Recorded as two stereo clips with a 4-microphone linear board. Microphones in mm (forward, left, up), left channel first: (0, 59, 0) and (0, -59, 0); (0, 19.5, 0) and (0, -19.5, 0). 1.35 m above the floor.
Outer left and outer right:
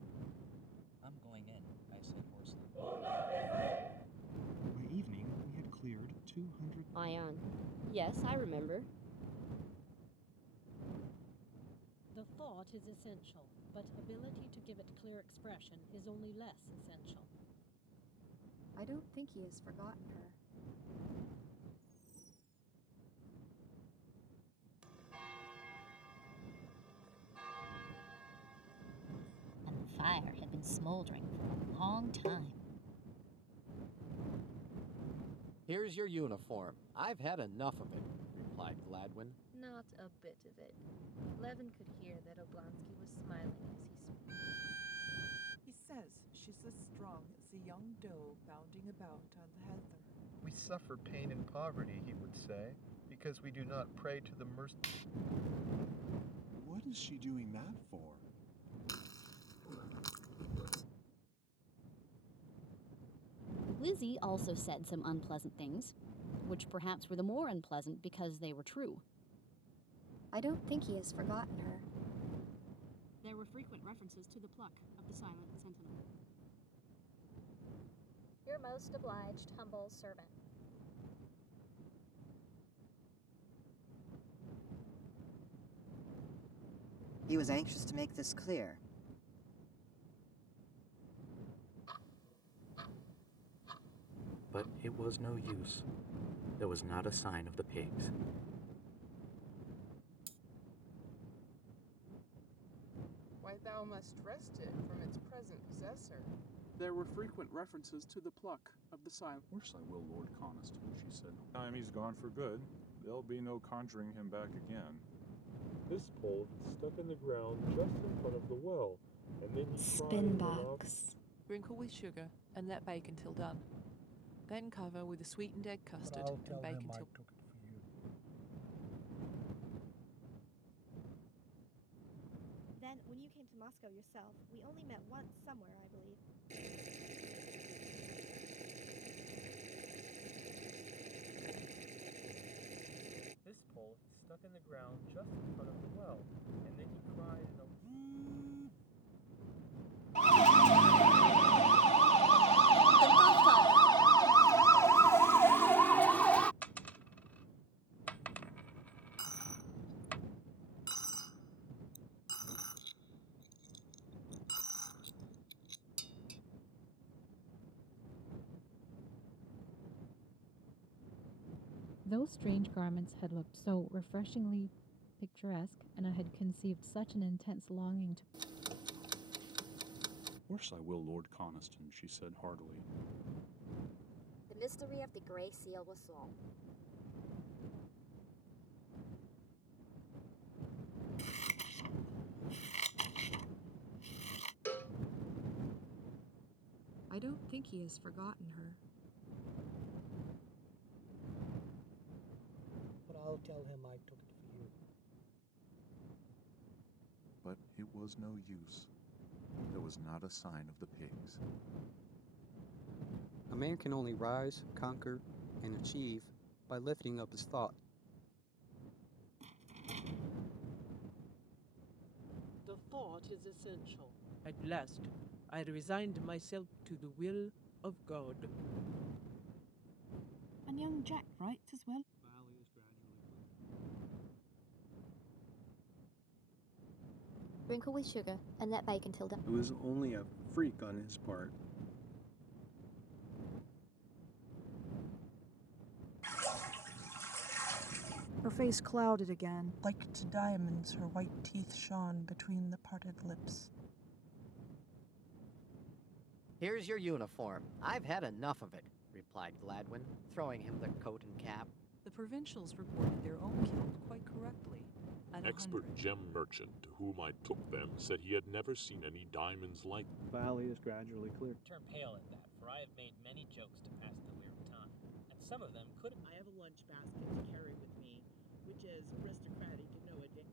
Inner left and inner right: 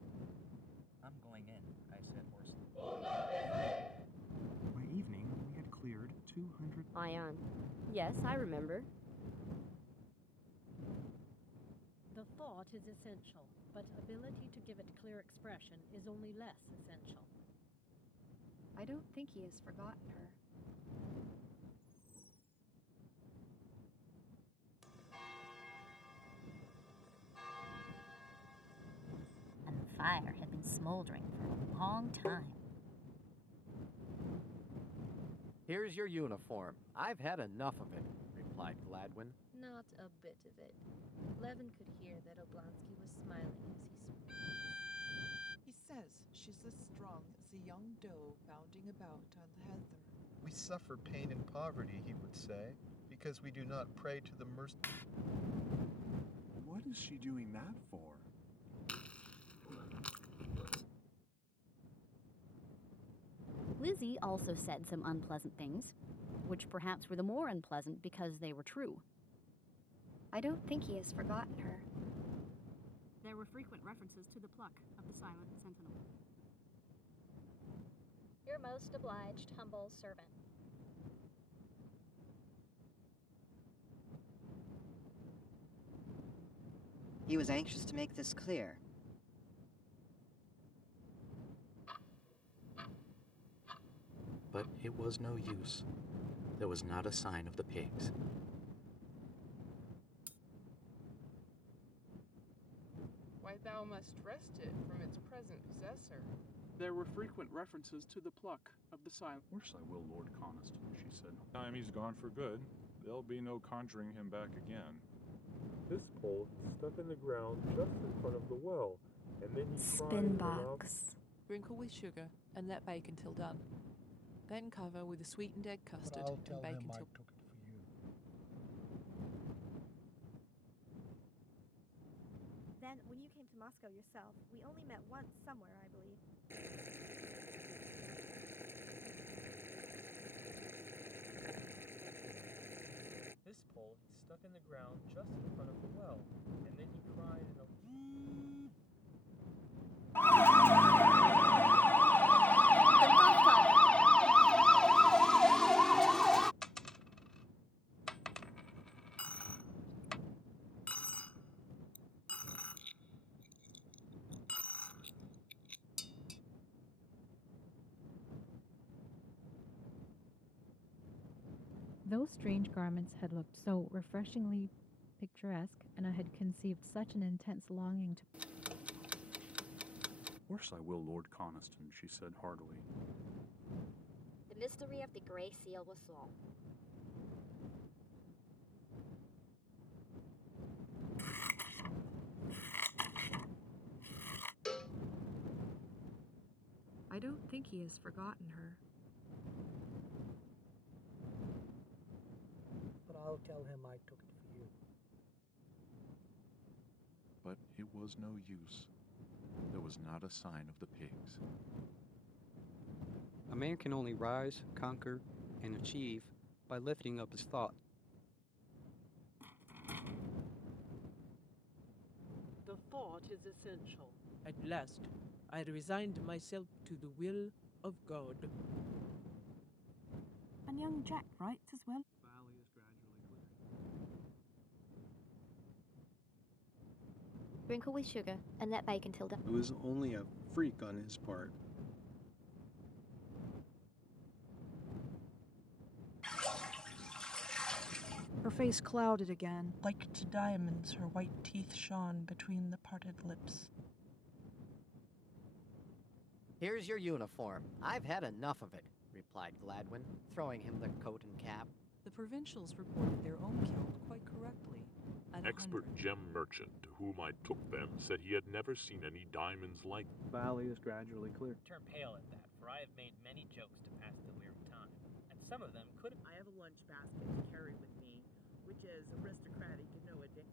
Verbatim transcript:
I'm going in, I said hoarsely. By evening, we had cleared two hundred... Ion. Yes, I remember. The thought is essential, but ability to give it clear expression is only less essential. I don't think he has forgotten her. And the fire had been smoldering for a long time. Here's your uniform. I've had enough of it, replied Gladwin. Not a bit of it. Levin could hear that Oblonsky was smiling as he spoke. He says she's as strong as a young doe bounding about on the heather. We suffer pain and poverty, he would say, because we do not pray to the mercy. What is she doing that for? Lizzie also said some unpleasant things, which perhaps were the more unpleasant because they were true. I don't think he has forgotten her. There were frequent references to the pluck of the silent sentinel. Your most obliged, humble servant. He was anxious to make this clear. But it was no use. There was not a sign of the pigs. Why, thou must wrest it from its present possessor. There were frequent references to the pluck of the silent. Of course I will, Lord Coniston, she said. Time he's gone for good, there'll be no conjuring him back again. This pole is stuck in the ground just in front of the well, and then he Spin box. Sprinkle with sugar and let bake until done. Then cover with a sweetened egg custard and bake until... I took it for you. Then, when you came to Moscow yourself, we only met once somewhere, I believe. This pole he stuck in the ground just in front of the well, and then he cried in a... Those strange garments had looked so refreshingly picturesque, and I had conceived such an intense longing to... Of course I will, Lord Coniston, she said heartily. The mystery of the Grey Seal was solved. I don't think he has forgotten her. I'll tell him I took it for you. But it was no use. There was not a sign of the pigs. A man can only rise, conquer, and achieve by lifting up his thought. The thought is essential. At last, I resigned myself to the will of God. And young Jack writes as well. The valley is gradually clear. Sprinkle with sugar and let bake until done. It was only a freak on his part. Her face clouded again. Like to diamonds, her white teeth shone between the parted lips. Here's your uniform. I've had enough of it, replied Gladwin, throwing him the coat and cap. The provincials reported their own killed quite correctly. At expert hundred. Gem merchant to whom I took them said he had never seen any diamonds like. The valley is gradually clear. Turn pale at that, for I have made many jokes to pass the weary time, and some of them could have... I have a lunch basket to carry with me, which is aristocratic to no advantage.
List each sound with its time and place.
1.0 s a man speaking: 55° right (ahead or behind)
2.8 s a shout: 20° right (ahead or behind)
4.7 s a man speaking: 75° right (ahead or behind)
7.0 s a man speaking: 55° right (ahead or behind)
12.1 s a woman speaking: 50° left (ahead or behind)
18.8 s a woman speaking: 35° right (ahead or behind)
21.8 s a whoosh: 70° left (ahead or behind)
24.8 s a bell: 10° right (ahead or behind)
29.7 s a woman speaking: 65° right (ahead or behind)
32.2 s tapping: 80° left
35.7 s a man speaking: 50° right (ahead or behind)
39.5 s a woman speaking: 5° left (ahead or behind)
44.3 s a violin: 25° right (ahead or behind)
45.7 s a woman speaking: 15° right (ahead or behind)
50.4 s a man speaking: 15° right (ahead or behind)
54.8 s a clap: 80° left
56.6 s a man speaking: 65° right (ahead or behind)
58.9 s chewing: 30° left (ahead or behind)
63.7 s a woman speaking: 50° left (ahead or behind)
70.3 s a woman speaking: 40° right (ahead or behind)
73.2 s a woman speaking: 55° right (ahead or behind)
78.5 s a woman speaking: 30° left (ahead or behind)
87.3 s a man speaking: 30° left (ahead or behind)
91.9 s ticking: 35° left (ahead or behind)
94.5 s a man speaking: 15° left (ahead or behind)
100.3 s cutlery clinking: 50° right (ahead or behind)
103.4 s a woman speaking: 30° right (ahead or behind)
106.8 s a woman speaking: 30° left (ahead or behind)
109.5 s a man speaking: 40° right (ahead or behind)
111.5 s a man speaking: 30° right (ahead or behind)
115.9 s a man speaking: 70° left (ahead or behind)
119.8 s a woman speaking: 70° left (ahead or behind)
121.5 s a woman speaking: 5° left (ahead or behind)
126.0 s a man speaking: 20° right (ahead or behind)
132.8 s a woman speaking: 70° right (ahead or behind)
136.5 s boiling: 80° right
143.4 s a man speaking: 15° left (ahead or behind)
147.8 s a phone buzzing: 20° right (ahead or behind)
150.2 s a siren: 85° left; by 156.5 s 10° left (ahead or behind)
156.6 s a dropped coin: 15° left (ahead or behind)
159.2 s a dropped coin: 35° left (ahead or behind)
166.0 s dishes clattering: 10° right (ahead or behind)
172.1 s a woman speaking: 45° left (ahead or behind)
178.3 s ticking: 35° right (ahead or behind)
180.5 s a man speaking: 65° right (ahead or behind)
184.5 s a woman speaking: 25° left (ahead or behind)
191.2 s scissors: 75° left (ahead or behind)
194.7 s a cowbell: 15° left (ahead or behind)
197.1 s a woman speaking: 45° right (ahead or behind)
203.1 s a man speaking: 70° right (ahead or behind)
207.4 s a man speaking: 30° left (ahead or behind)
213.5 s a man speaking: 30° left (ahead or behind)
219.4 s a rattle: 70° right (ahead or behind)
222.6 s a woman speaking: 50° right (ahead or behind)
224.4 s a woman speaking: 5° right (ahead or behind)
230.7 s a woman speaking: 80° right
232.1 s a man speaking: 55° right (ahead or behind)
237.7 s a woman speaking: 35° left (ahead or behind)
239.5 s a man speaking: 20° left (ahead or behind)
246.2 s a splash: 25° left (ahead or behind)
248.4 s a woman speaking: 25° right (ahead or behind)
249.8 s a woman speaking: 30° right (ahead or behind)
256.6 s a man speaking: 5° right (ahead or behind)
262.1 s a woman speaking: centre (ahead or behind)
265.4 s a man speaking: 50° right (ahead or behind)
270.2 s a man speaking: 80° right
271.6 s a man speaking: 50° right (ahead or behind)
276.2 s a woman speaking: 65° right (ahead or behind)